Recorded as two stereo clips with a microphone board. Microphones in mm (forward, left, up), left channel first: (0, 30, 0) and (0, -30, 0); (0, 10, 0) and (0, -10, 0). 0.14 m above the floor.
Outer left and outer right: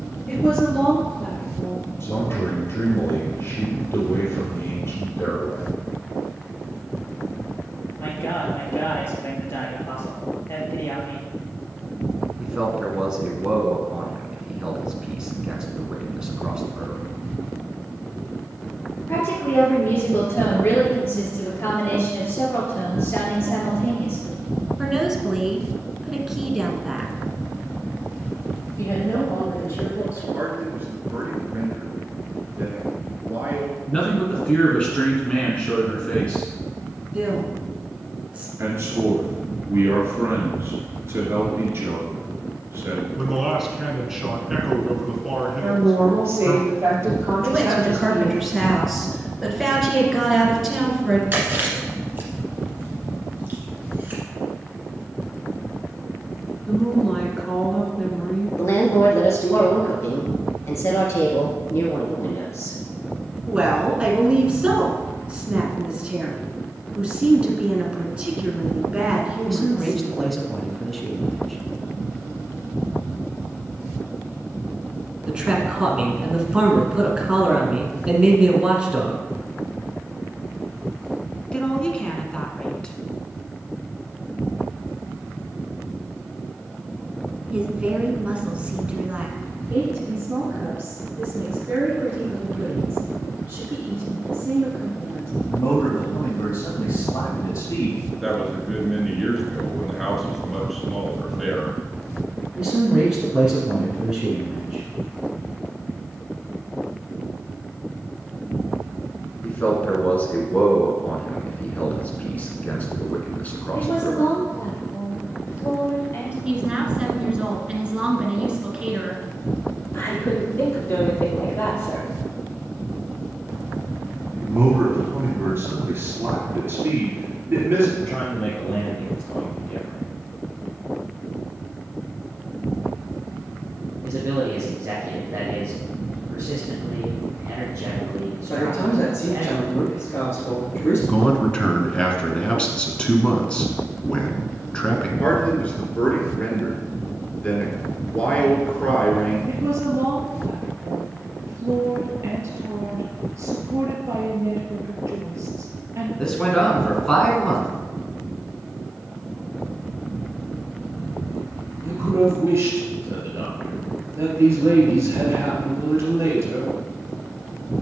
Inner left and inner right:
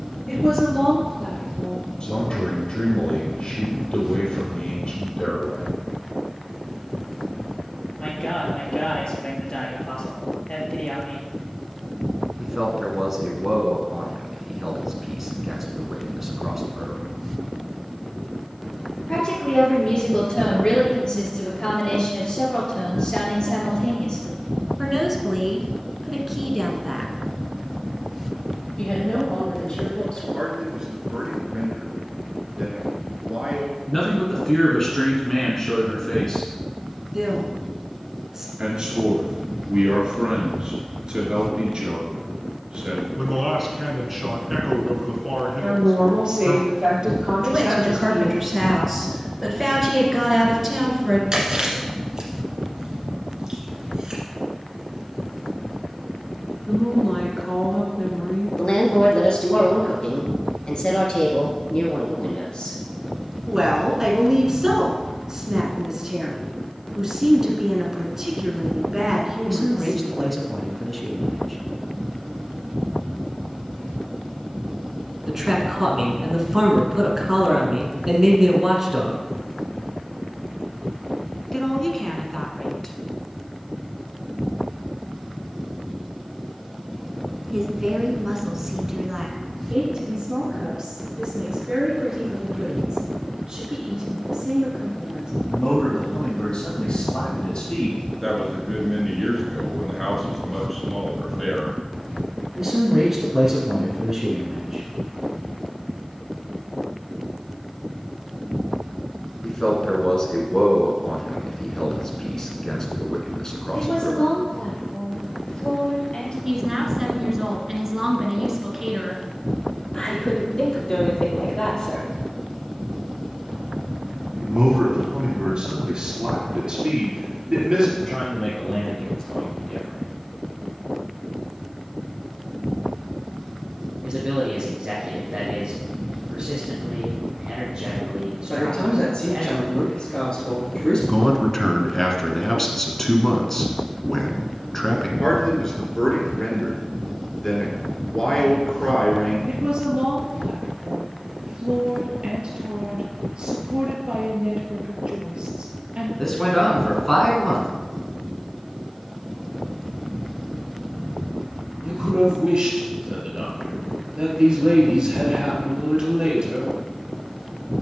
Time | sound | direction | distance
0.3 | a woman speaking | 15° left (ahead or behind) | 2.5 m
2.0 | a man speaking | 50° left (ahead or behind) | 3.5 m
8.0 | a man speaking | 55° left (ahead or behind) | 2.5 m
12.4 | a man speaking | 15° right (ahead or behind) | 1.1 m
19.1 | a woman speaking | 50° left (ahead or behind) | 3 m
24.8 | a woman speaking | 10° right (ahead or behind) | 1.2 m
28.8 | a woman speaking | 50° left (ahead or behind) | 3.5 m
30.3 | a man speaking | 40° right (ahead or behind) | 2 m
33.9 | a man speaking | 20° left (ahead or behind) | 1.5 m
37.1 | a woman speaking | 25° right (ahead or behind) | 1.2 m
38.6 | a man speaking | 50° right (ahead or behind) | 2.5 m
43.2 | a man speaking | 5° right (ahead or behind) | 1.1 m
45.6 | a woman speaking | 50° right (ahead or behind) | 3 m
47.4 | a woman speaking | centre (ahead or behind) | 2.5 m
51.3 | chewing | 35° right (ahead or behind) | 1.8 m
56.7 | a woman speaking | 5° left (ahead or behind) | 1.7 m
58.6 | a woman speaking | 55° left (ahead or behind) | 2.5 m
63.5 | a woman speaking | 20° right (ahead or behind) | 1.4 m
69.4 | a man speaking | 5° left (ahead or behind) | 1.3 m
75.3 | a man speaking | 15° right (ahead or behind) | 1.6 m
81.5 | a woman speaking | 20° left (ahead or behind) | 1.2 m
87.5 | a woman speaking | 25° right (ahead or behind) | 1.1 m
89.7 | a woman speaking | 40° right (ahead or behind) | 2 m
95.5 | a man speaking | 70° left (ahead or behind) | 3 m
98.2 | a man speaking | centre (ahead or behind) | 1.4 m
102.5 | a man speaking | 15° right (ahead or behind) | 2 m
109.4 | a man speaking | 30° left (ahead or behind) | 1.6 m
113.7 | a woman speaking | 45° left (ahead or behind) | 2.5 m
116.5 | a woman speaking | 20° right (ahead or behind) | 1.6 m
119.9 | a woman speaking | 45° left (ahead or behind) | 3 m
124.4 | a man speaking | 40° right (ahead or behind) | 3 m
128.0 | a man speaking | 30° left (ahead or behind) | 3 m
134.0 | a man speaking | 50° right (ahead or behind) | 1.8 m
138.5 | a man speaking | 45° left (ahead or behind) | 2 m
141.1 | a man speaking | 20° left (ahead or behind) | 1.1 m
145.2 | a man speaking | 25° left (ahead or behind) | 2 m
149.5 | a woman speaking | 65° right (ahead or behind) | 2.5 m
156.2 | a man speaking | 15° left (ahead or behind) | 1.3 m
161.8 | a man speaking | 60° right (ahead or behind) | 3 m